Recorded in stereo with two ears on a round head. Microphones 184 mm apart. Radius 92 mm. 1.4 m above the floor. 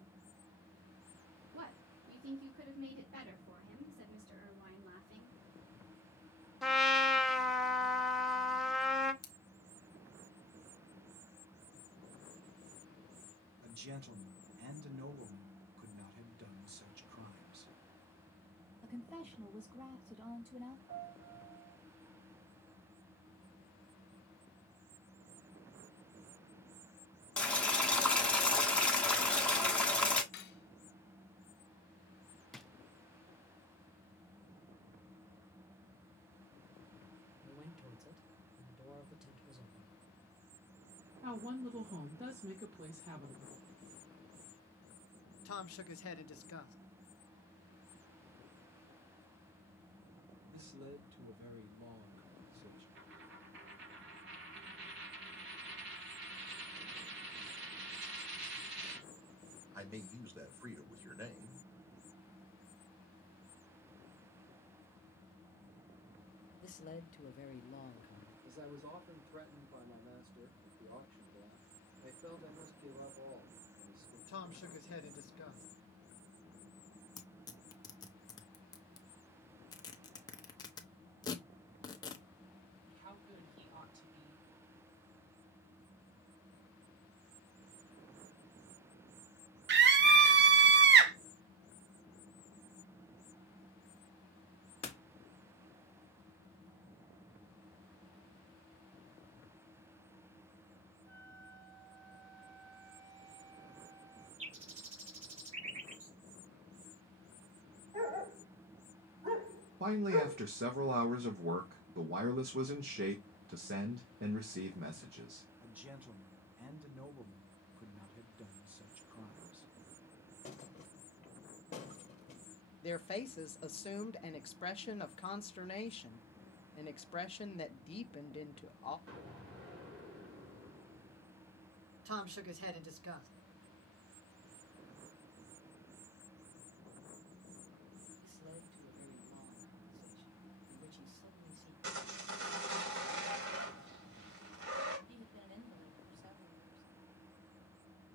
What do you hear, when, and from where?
1.5 s a woman speaking: 80° right, 0.8 m; by 5.3 s 50° right (ahead or behind), 4.5 m
6.6 s a trumpet: centre (ahead or behind), 0.6 m
9.2 s scissors: 20° left (ahead or behind), 0.9 m
13.6 s a man speaking: 55° right (ahead or behind), 1.7 m
18.8 s a woman speaking: 10° right (ahead or behind), 0.6 m
20.9 s a piano: 30° right (ahead or behind), 3.5 m
27.4 s boiling: 5° left (ahead or behind), 1.1 m
30.3 s cutlery clinking: 50° left (ahead or behind), 0.7 m
32.5 s a drawer: centre (ahead or behind), 0.6 m
37.4 s a man speaking: 5° right (ahead or behind), 1.6 m
41.2 s a woman speaking: 30° right (ahead or behind), 1.4 m
45.5 s a man speaking: 75° left (ahead or behind), 0.7 m
50.5 s a man speaking: 30° right (ahead or behind), 3.5 m
53.0 s a dropped coin: 60° right (ahead or behind), 3 m
59.7 s a man speaking: 15° right (ahead or behind), 1.8 m
66.6 s a man speaking: 40° left (ahead or behind), 0.5 m
68.4 s a man speaking: 45° right (ahead or behind), 4 m
74.3 s a man speaking: 75° left (ahead or behind), 0.9 m
77.2 s tearing paper: 20° left (ahead or behind), 0.8 m
82.9 s a woman speaking: 40° right (ahead or behind), 5 m
89.7 s a scream: 55° right (ahead or behind), 0.9 m
94.8 s a door slam: 30° left (ahead or behind), 1.2 m
101.1 s a flute: 55° right (ahead or behind), 1.6 m
104.4 s a bird: 35° right (ahead or behind), 5 m
107.9 s a dog barking: 35° right (ahead or behind), 4.5 m
109.8 s a man speaking: 50° right (ahead or behind), 1.0 m
115.6 s a man speaking: 10° right (ahead or behind), 0.8 m
120.4 s a thud: 35° left (ahead or behind), 0.9 m
122.8 s a woman speaking: 30° left (ahead or behind), 0.7 m
129.1 s an explosion: 60° right (ahead or behind), 4.5 m
132.1 s a man speaking: 75° right (ahead or behind), 1.5 m
138.2 s a man speaking: 55° right (ahead or behind), 3.5 m
141.8 s sawing: 55° right (ahead or behind), 1.7 m
145.1 s a woman speaking: 60° right (ahead or behind), 2.5 m